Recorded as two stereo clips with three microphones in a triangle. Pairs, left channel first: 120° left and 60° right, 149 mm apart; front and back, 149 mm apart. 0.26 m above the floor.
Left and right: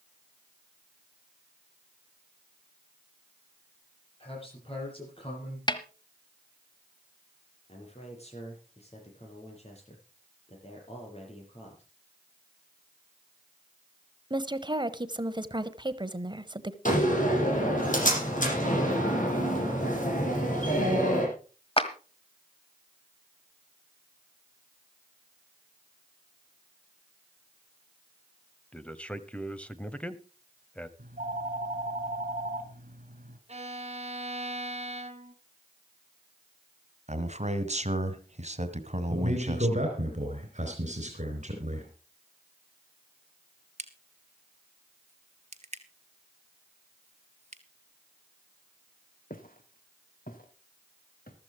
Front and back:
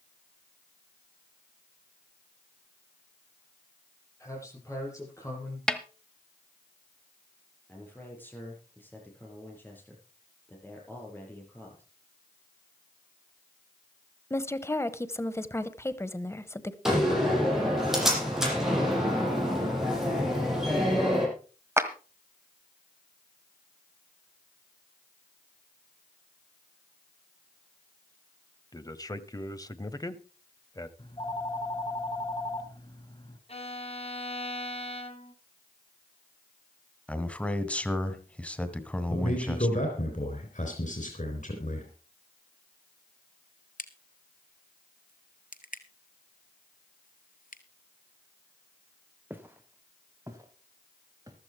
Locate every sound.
4.2 s a man speaking: 70° left, 10 m
5.7 s a snare drum: 85° left, 1.1 m
7.7 s a man speaking: 80° left, 7.5 m
14.3 s a woman speaking: 55° right, 1.0 m
16.9 s a door slam: 95° left, 8 m
21.8 s a clap: 120° left, 1.6 m
28.7 s a man speaking: 45° left, 1.1 m
31.0 s a phone ringing: 55° right, 2 m
33.5 s a violin: 35° right, 1.5 m
37.1 s a man speaking: 80° right, 1.7 m
39.1 s a man speaking: 30° right, 3.5 m
43.8 s a crack: 20° right, 1.5 m
49.3 s footsteps: 105° left, 2.5 m; by 51.4 s 115° left, 3.5 m